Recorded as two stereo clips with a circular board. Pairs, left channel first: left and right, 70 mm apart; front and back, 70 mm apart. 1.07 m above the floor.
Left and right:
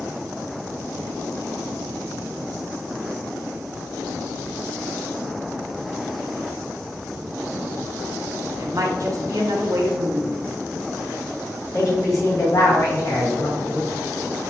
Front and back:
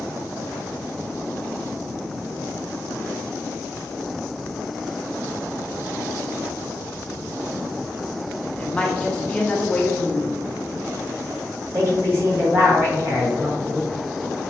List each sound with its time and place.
8.6 s a woman speaking: 70° right, 0.6 m
11.7 s a woman speaking: 125° left, 1.4 m